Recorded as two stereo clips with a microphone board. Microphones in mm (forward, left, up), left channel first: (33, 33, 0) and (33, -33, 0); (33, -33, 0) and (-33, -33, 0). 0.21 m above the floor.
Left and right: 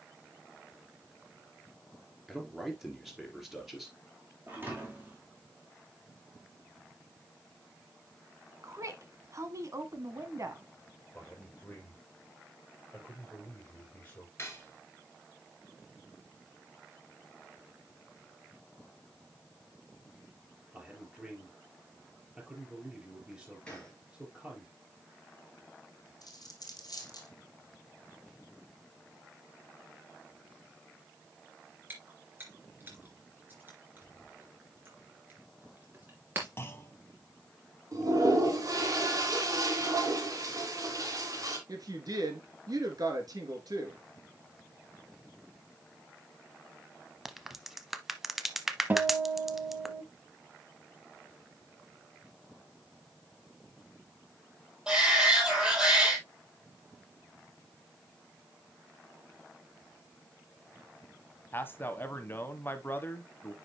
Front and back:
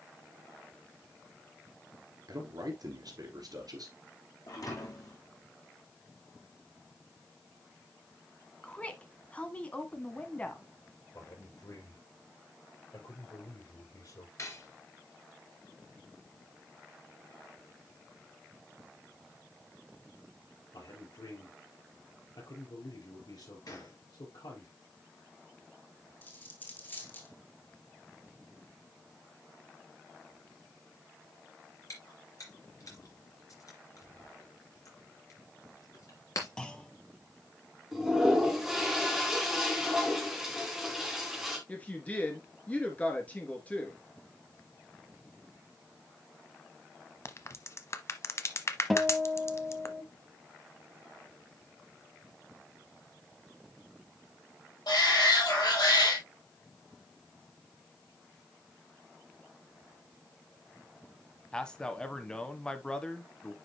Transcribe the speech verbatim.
I don't write the newspapers, Duchess. Quick, help me open the window. I hadn't dreamed. I couldn't believe you would be so... I hadn't dreamed. I couldn't believe you would be so, so kind. If you did, you'd have got a tingle too. Hast thou ever known, my brother, the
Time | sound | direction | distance
2.3 | a man speaking | straight behind | 3 m
4.5 | a thud | 25° right | 3.5 m
8.6 | a woman speaking | 65° right | 1.4 m
11.1 | a man speaking | 25° left | 5.5 m
14.4 | cutlery clinking | 35° left | 1.9 m
20.7 | a man speaking | 10° right | 5 m
23.7 | a gunshot | 15° left | 3.5 m
26.2 | a dropped coin | 60° left | 1.6 m
31.9 | chewing | 30° right | 3 m
36.6 | a clunk | 70° left | 1.0 m
37.9 | a toilet flushing | 100° right | 2.5 m
41.7 | a woman speaking | 70° right | 2.5 m
47.2 | a crack | 5° right | 0.8 m
48.9 | a guitar | 85° right | 1.1 m
54.9 | a shout | 10° right | 5.5 m
61.5 | a man speaking | 70° left | 1.1 m